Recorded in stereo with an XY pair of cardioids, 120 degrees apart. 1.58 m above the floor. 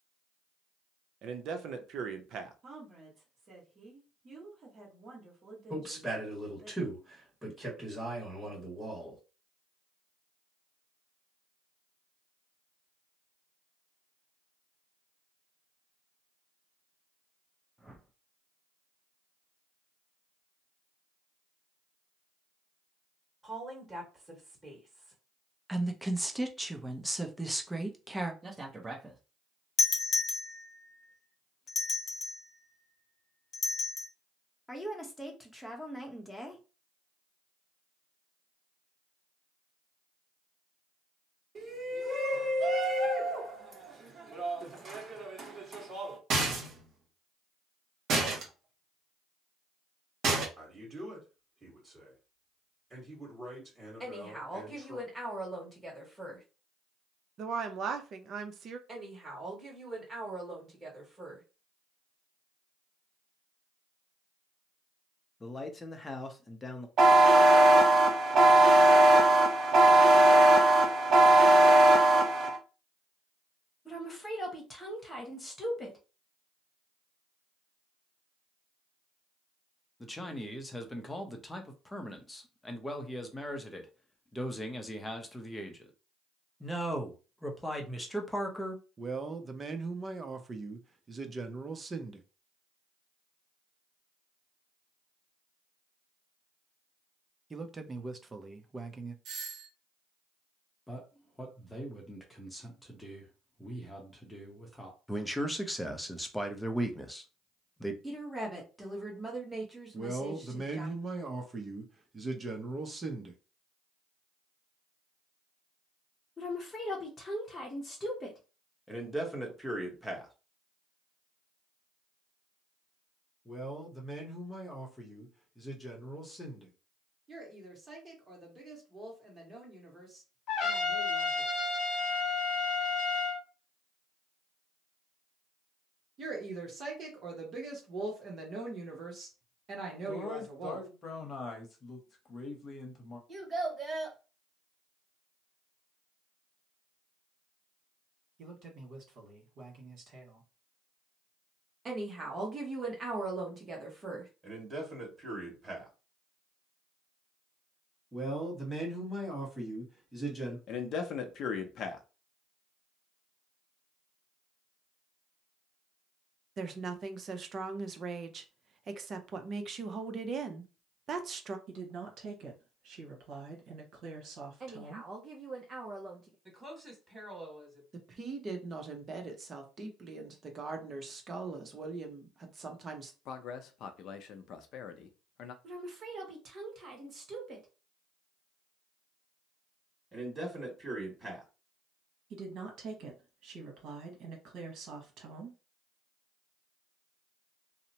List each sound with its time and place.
1.2 s a man speaking: 60° right, 0.6 m
2.6 s a woman speaking: 45° right, 1.4 m
5.7 s a man speaking: 5° right, 1.8 m
17.8 s a whoosh: 5° right, 0.6 m
23.4 s a woman speaking: 20° right, 1.7 m
25.7 s a woman speaking: 5° right, 0.6 m
28.4 s a man speaking: 15° right, 0.8 m
29.8 s a doorbell: 35° left, 0.6 m
34.7 s a woman speaking: 5° left, 0.8 m
41.5 s a shout: 30° right, 1.4 m
46.3 s a rattle: 55° right, 1.2 m
50.6 s a man speaking: 15° right, 1.5 m
54.0 s a woman speaking: 10° right, 1.7 m
57.4 s a woman speaking: 50° right, 0.5 m
58.9 s a woman speaking: 20° right, 1.7 m
65.4 s a man speaking: 20° left, 0.6 m
67.0 s a buzzer: 50° right, 0.5 m
73.8 s a woman speaking: 15° left, 1.1 m
80.0 s a man speaking: 15° left, 0.6 m
86.6 s a man speaking: 5° left, 0.7 m
89.0 s a man speaking: 25° right, 0.5 m
97.5 s a man speaking: 20° right, 0.5 m
99.2 s a doorbell: 55° right, 1.2 m
100.9 s a man speaking: 10° left, 0.8 m
105.1 s a man speaking: 5° left, 0.6 m
108.0 s a woman speaking: straight ahead, 0.9 m
109.9 s a man speaking: 25° right, 0.7 m
116.4 s a woman speaking: 25° left, 0.8 m
118.9 s a man speaking: 5° left, 0.9 m
123.5 s a man speaking: 15° left, 0.9 m
127.3 s a woman speaking: 20° right, 1.5 m
130.5 s a trumpet: 70° left, 1.0 m
136.2 s a woman speaking: 45° right, 0.9 m
140.1 s a man speaking: 40° left, 0.9 m
143.3 s a child speaking: 20° right, 1.7 m
148.4 s a man speaking: 60° right, 1.5 m
151.8 s a woman speaking: 30° right, 0.8 m
154.4 s a man speaking: 20° right, 1.8 m
158.1 s a man speaking: straight ahead, 1.5 m
160.7 s a man speaking: 60° left, 0.5 m
166.6 s a woman speaking: 40° right, 0.6 m
171.7 s a woman speaking: 70° right, 1.1 m
174.6 s a woman speaking: 30° right, 0.6 m
176.4 s a woman speaking: 10° right, 1.9 m
177.9 s a woman speaking: 35° right, 0.8 m
183.2 s a man speaking: 65° left, 0.5 m
185.6 s a woman speaking: 45° right, 1.2 m
190.1 s a man speaking: 10° right, 1.9 m
192.3 s a woman speaking: 65° right, 1.2 m